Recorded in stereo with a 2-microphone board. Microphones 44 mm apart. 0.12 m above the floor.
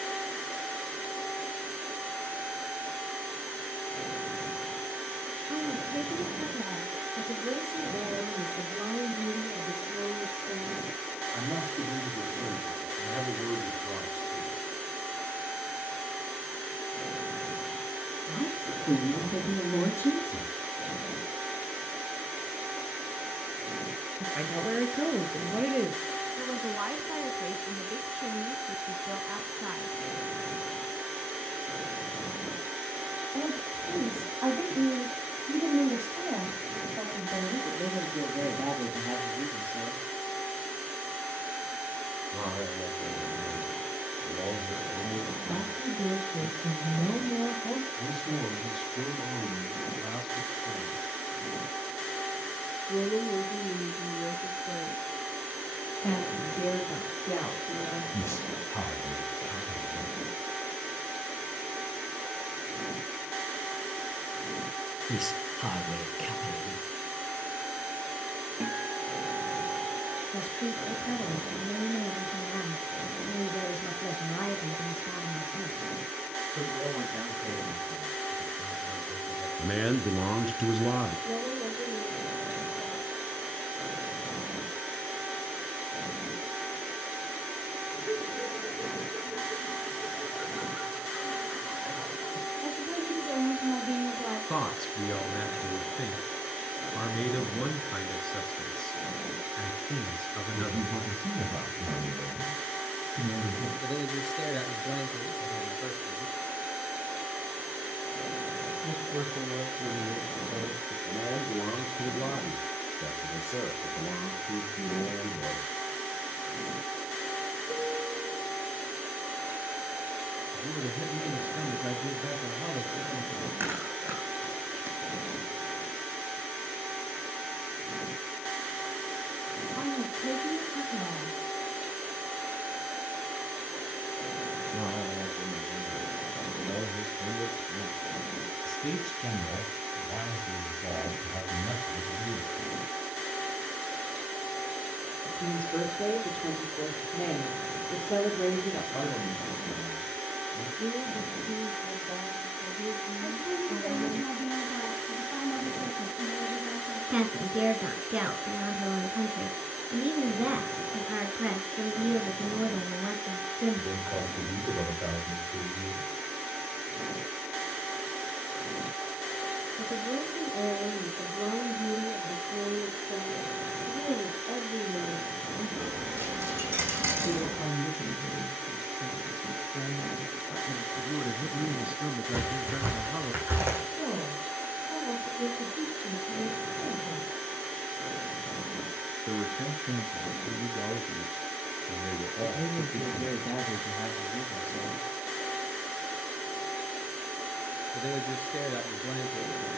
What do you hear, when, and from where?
5.5 s a woman speaking: 45° right (ahead or behind), 2.5 m
7.2 s a woman speaking: 65° right (ahead or behind), 6 m
11.3 s a man speaking: 45° right (ahead or behind), 7 m
18.3 s a woman speaking: 55° left (ahead or behind), 5.5 m
24.2 s a woman speaking: 15° right (ahead or behind), 2 m
26.4 s a woman speaking: 30° right (ahead or behind), 1.1 m
33.3 s a woman speaking: 65° right (ahead or behind), 6.5 m
37.6 s a man speaking: 45° right (ahead or behind), 3 m
42.3 s a man speaking: 45° right (ahead or behind), 5.5 m
45.5 s a woman speaking: 15° left (ahead or behind), 3.5 m
48.0 s a man speaking: 5° left (ahead or behind), 4 m
52.9 s a woman speaking: 15° left (ahead or behind), 1.7 m
56.0 s a woman speaking: 45° left (ahead or behind), 3.5 m
58.1 s a man speaking: 65° left (ahead or behind), 4 m
65.1 s a man speaking: 5° right (ahead or behind), 2 m
68.6 s a guitar: 40° right (ahead or behind), 2.5 m
70.3 s a woman speaking: 45° left (ahead or behind), 2 m
76.5 s a man speaking: 40° right (ahead or behind), 6 m
79.6 s a man speaking: centre (ahead or behind), 1.2 m
81.2 s a woman speaking: 55° right (ahead or behind), 6.5 m
87.9 s laughter: 15° right (ahead or behind), 2 m
92.6 s a woman speaking: 10° right (ahead or behind), 3 m
94.5 s a man speaking: 20° left (ahead or behind), 1.6 m
100.5 s a man speaking: 70° right (ahead or behind), 5.5 m
103.8 s a man speaking: 10° left (ahead or behind), 2 m
108.8 s a man speaking: 60° right (ahead or behind), 2 m
111.0 s a man speaking: 70° left (ahead or behind), 3.5 m
117.7 s a piano: 40° right (ahead or behind), 7 m
120.5 s a man speaking: 35° right (ahead or behind), 2 m
123.6 s chewing: 60° right (ahead or behind), 4 m
129.8 s a woman speaking: 10° left (ahead or behind), 4 m
134.7 s a man speaking: 10° right (ahead or behind), 2.0 m
138.7 s a man speaking: 15° left (ahead or behind), 3.5 m
145.2 s a woman speaking: 25° left (ahead or behind), 3 m
148.9 s a man speaking: 65° left (ahead or behind), 3 m
150.8 s a woman speaking: 30° right (ahead or behind), 5.5 m
153.2 s a woman speaking: 25° left (ahead or behind), 2.5 m
157.1 s a woman speaking: 25° right (ahead or behind), 1.6 m
163.8 s a man speaking: 45° right (ahead or behind), 7 m
169.8 s a woman speaking: 70° right (ahead or behind), 4 m
175.8 s a dropped coin: 55° right (ahead or behind), 3 m
177.2 s a woman speaking: 45° left (ahead or behind), 2.5 m
180.9 s a man speaking: 25° right (ahead or behind), 1.1 m
182.3 s a crack: 55° right (ahead or behind), 5.5 m
183.9 s a woman speaking: centre (ahead or behind), 4 m
189.3 s a man speaking: 25° right (ahead or behind), 1.9 m
192.4 s a man speaking: 50° left (ahead or behind), 1.9 m
197.9 s a man speaking: 45° left (ahead or behind), 1.5 m